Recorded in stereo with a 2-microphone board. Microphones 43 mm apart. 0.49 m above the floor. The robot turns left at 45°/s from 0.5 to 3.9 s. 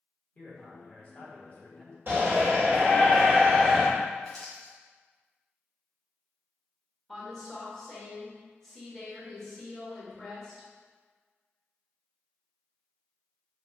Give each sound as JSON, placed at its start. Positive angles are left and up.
{"t": 0.3, "sound": "a man speaking", "azimuth_deg": 120, "distance_m": 1.3}
{"t": 2.1, "sound": "a shout", "azimuth_deg": -85, "distance_m": 1.7}
{"t": 4.2, "sound": "crumpling", "side_deg": 5, "distance_m": 1.8}
{"t": 7.1, "sound": "a woman speaking", "side_deg": 5, "distance_m": 1.3}